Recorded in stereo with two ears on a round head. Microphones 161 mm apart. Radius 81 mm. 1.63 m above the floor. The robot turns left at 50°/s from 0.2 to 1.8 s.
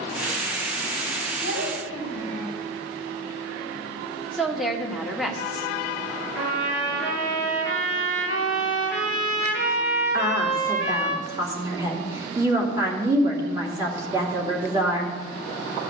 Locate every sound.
1.4 s a child speaking: 45° right (ahead or behind), 7 m; by 2.5 s 65° right (ahead or behind), 7 m
4.3 s a woman speaking: centre (ahead or behind), 1.4 m
6.3 s a trumpet: 80° right, 6.5 m
10.1 s a woman speaking: 20° right (ahead or behind), 3 m